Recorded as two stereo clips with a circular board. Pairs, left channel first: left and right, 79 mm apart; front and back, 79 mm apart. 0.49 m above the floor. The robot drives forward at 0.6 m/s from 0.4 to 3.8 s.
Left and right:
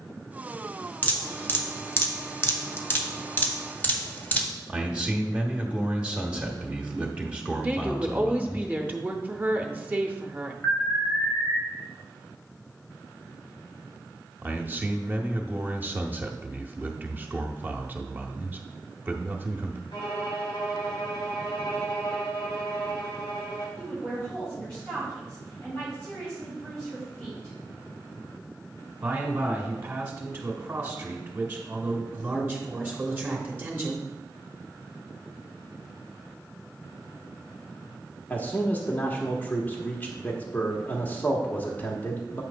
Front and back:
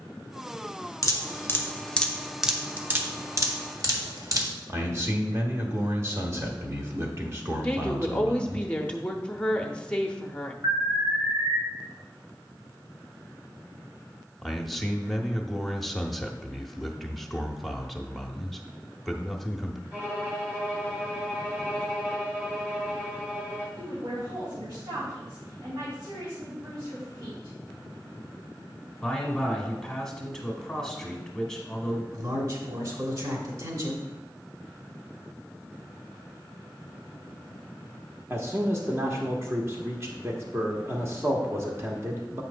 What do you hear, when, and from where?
1.0 s dripping: 30° left, 1.1 m; by 4.5 s 155° left, 1.2 m
4.7 s a man speaking: 155° right, 1.2 m
7.6 s a woman speaking: 55° right, 0.7 m
10.6 s an alarm: 155° left, 1.7 m
14.4 s a man speaking: 85° right, 0.7 m
19.9 s a violin: 110° left, 2.5 m
23.8 s a woman speaking: 165° left, 3 m
29.0 s a man speaking: 80° right, 1.2 m
32.1 s a man speaking: 155° right, 2 m
38.3 s a man speaking: 145° left, 0.9 m